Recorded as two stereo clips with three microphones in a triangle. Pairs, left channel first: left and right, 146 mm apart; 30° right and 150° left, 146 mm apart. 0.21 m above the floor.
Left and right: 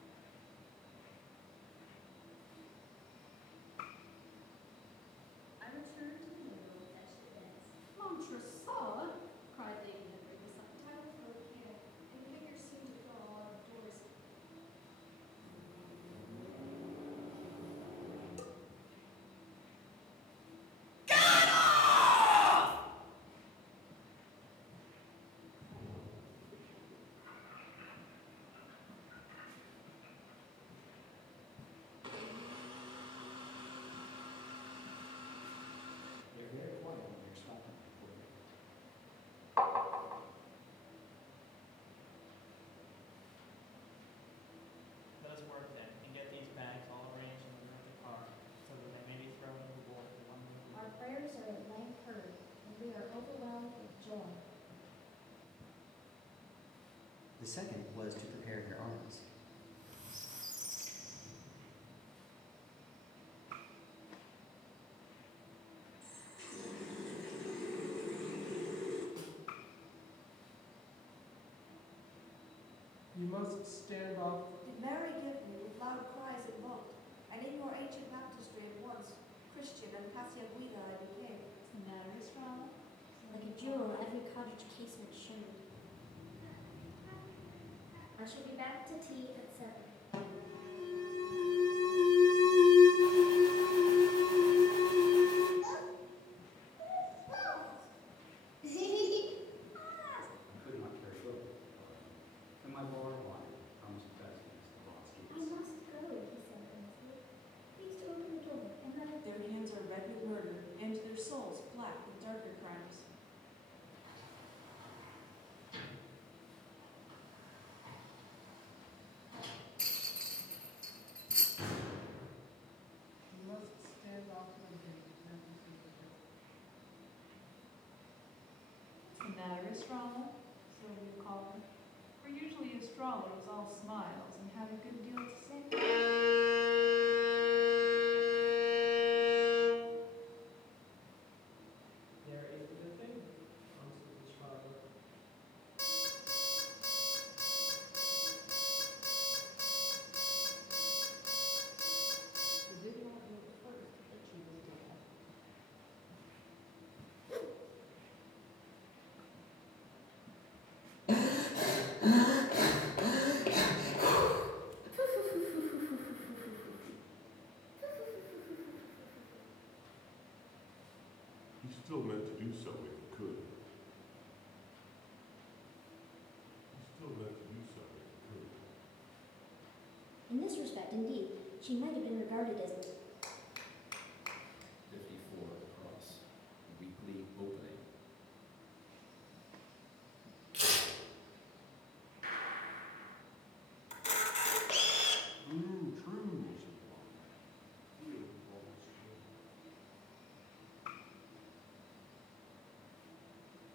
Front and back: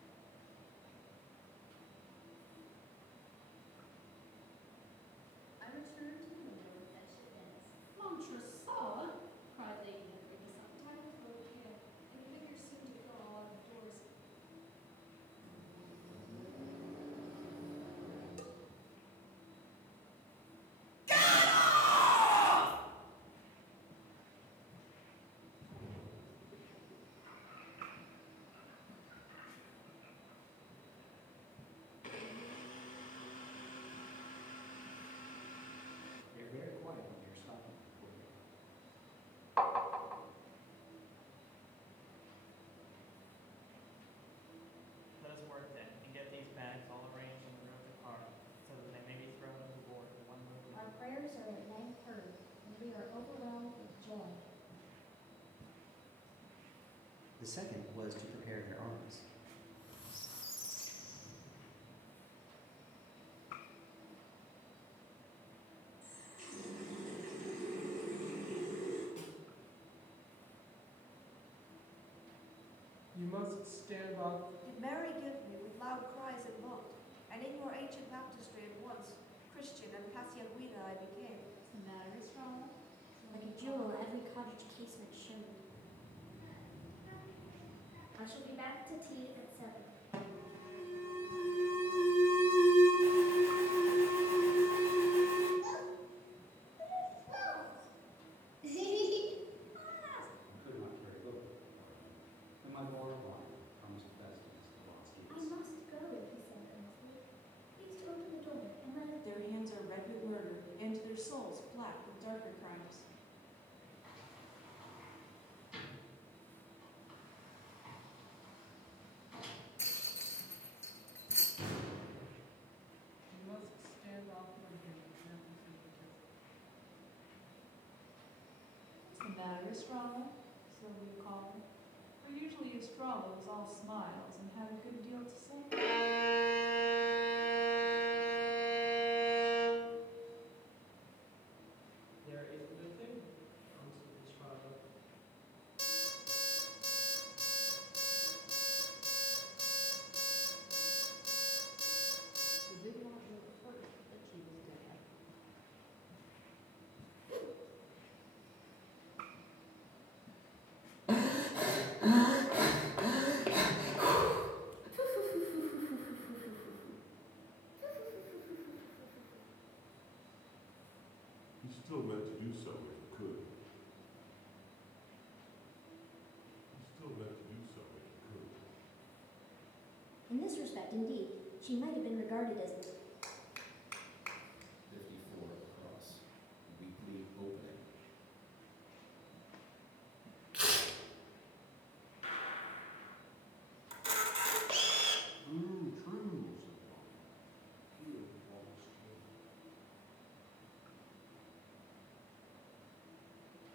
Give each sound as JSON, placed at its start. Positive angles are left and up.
{"t": 5.6, "sound": "a woman speaking", "azimuth_deg": -25, "distance_m": 1.1}
{"t": 8.0, "sound": "a woman speaking", "azimuth_deg": 140, "distance_m": 1.5}
{"t": 10.7, "sound": "a woman speaking", "azimuth_deg": -65, "distance_m": 2.0}
{"t": 15.4, "sound": "a microwave", "azimuth_deg": -130, "distance_m": 2.5}
{"t": 18.4, "sound": "a bell", "azimuth_deg": 130, "distance_m": 0.7}
{"t": 21.1, "sound": "a shout", "azimuth_deg": 10, "distance_m": 1.3}
{"t": 25.7, "sound": "a splash", "azimuth_deg": -145, "distance_m": 2.0}
{"t": 27.2, "sound": "keys jangling", "azimuth_deg": -150, "distance_m": 2.5}
{"t": 32.0, "sound": "a blender", "azimuth_deg": -40, "distance_m": 0.5}
{"t": 36.3, "sound": "a man speaking", "azimuth_deg": 80, "distance_m": 1.3}
{"t": 39.6, "sound": "tapping", "azimuth_deg": -135, "distance_m": 0.6}
{"t": 45.2, "sound": "a man speaking", "azimuth_deg": 90, "distance_m": 1.1}
{"t": 50.7, "sound": "a woman speaking", "azimuth_deg": 30, "distance_m": 1.3}
{"t": 57.4, "sound": "a man speaking", "azimuth_deg": 130, "distance_m": 1.0}
{"t": 59.6, "sound": "a squeak", "azimuth_deg": -75, "distance_m": 0.6}
{"t": 66.0, "sound": "a running tap", "azimuth_deg": 175, "distance_m": 2.0}
{"t": 69.2, "sound": "a snare drum", "azimuth_deg": -35, "distance_m": 1.3}
{"t": 73.1, "sound": "a woman speaking", "azimuth_deg": 100, "distance_m": 1.1}
{"t": 74.7, "sound": "a woman speaking", "azimuth_deg": -115, "distance_m": 1.3}
{"t": 81.5, "sound": "a woman speaking", "azimuth_deg": 80, "distance_m": 1.2}
{"t": 83.3, "sound": "a woman speaking", "azimuth_deg": 105, "distance_m": 1.1}
{"t": 85.7, "sound": "a child speaking", "azimuth_deg": -20, "distance_m": 2.0}
{"t": 88.2, "sound": "a woman speaking", "azimuth_deg": -135, "distance_m": 1.8}
{"t": 90.1, "sound": "an alarm", "azimuth_deg": 95, "distance_m": 1.3}
{"t": 95.6, "sound": "a child speaking", "azimuth_deg": 150, "distance_m": 1.3}
{"t": 100.5, "sound": "a man speaking", "azimuth_deg": -165, "distance_m": 2.5}
{"t": 105.3, "sound": "a woman speaking", "azimuth_deg": -115, "distance_m": 3.0}
{"t": 109.2, "sound": "a woman speaking", "azimuth_deg": -75, "distance_m": 1.7}
{"t": 114.0, "sound": "a sliding door", "azimuth_deg": -125, "distance_m": 1.8}
{"t": 119.8, "sound": "a rattle", "azimuth_deg": -105, "distance_m": 0.9}
{"t": 121.6, "sound": "an explosion", "azimuth_deg": -160, "distance_m": 2.5}
{"t": 123.3, "sound": "a woman speaking", "azimuth_deg": 55, "distance_m": 1.1}
{"t": 129.1, "sound": "a woman speaking", "azimuth_deg": -170, "distance_m": 1.3}
{"t": 135.7, "sound": "a violin", "azimuth_deg": -110, "distance_m": 1.0}
{"t": 142.2, "sound": "a woman speaking", "azimuth_deg": -115, "distance_m": 2.5}
{"t": 145.8, "sound": "an alarm clock", "azimuth_deg": 15, "distance_m": 1.3}
{"t": 152.7, "sound": "a woman speaking", "azimuth_deg": -70, "distance_m": 1.1}
{"t": 157.3, "sound": "a whoosh", "azimuth_deg": 180, "distance_m": 0.5}
{"t": 161.1, "sound": "breathing", "azimuth_deg": 75, "distance_m": 1.5}
{"t": 164.9, "sound": "laughter", "azimuth_deg": -70, "distance_m": 1.6}
{"t": 167.8, "sound": "laughter", "azimuth_deg": -165, "distance_m": 3.0}
{"t": 171.6, "sound": "a man speaking", "azimuth_deg": -10, "distance_m": 1.3}
{"t": 176.7, "sound": "a man speaking", "azimuth_deg": 115, "distance_m": 1.9}
{"t": 180.3, "sound": "a woman speaking", "azimuth_deg": -90, "distance_m": 1.3}
{"t": 182.8, "sound": "a clap", "azimuth_deg": 45, "distance_m": 1.9}
{"t": 184.9, "sound": "a man speaking", "azimuth_deg": -175, "distance_m": 1.3}
{"t": 190.5, "sound": "tearing paper", "azimuth_deg": -125, "distance_m": 1.3}
{"t": 192.2, "sound": "a gunshot", "azimuth_deg": -75, "distance_m": 0.6}
{"t": 193.9, "sound": "a camera shutter", "azimuth_deg": 115, "distance_m": 1.0}
{"t": 195.4, "sound": "a man speaking", "azimuth_deg": 0, "distance_m": 1.0}
{"t": 198.0, "sound": "a man speaking", "azimuth_deg": -170, "distance_m": 2.5}